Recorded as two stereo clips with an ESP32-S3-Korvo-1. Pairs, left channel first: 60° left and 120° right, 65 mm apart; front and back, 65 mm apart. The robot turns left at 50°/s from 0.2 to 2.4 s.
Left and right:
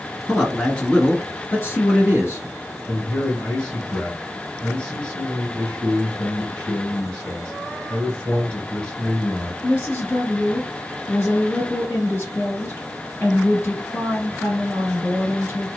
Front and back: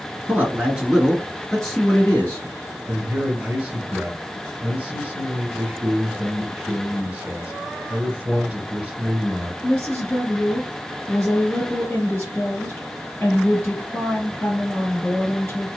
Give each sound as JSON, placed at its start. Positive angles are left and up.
{"t": 0.3, "sound": "a man speaking", "azimuth_deg": 145, "distance_m": 2.0}
{"t": 2.9, "sound": "a man speaking", "azimuth_deg": 120, "distance_m": 1.9}
{"t": 9.6, "sound": "a woman speaking", "azimuth_deg": 40, "distance_m": 2.0}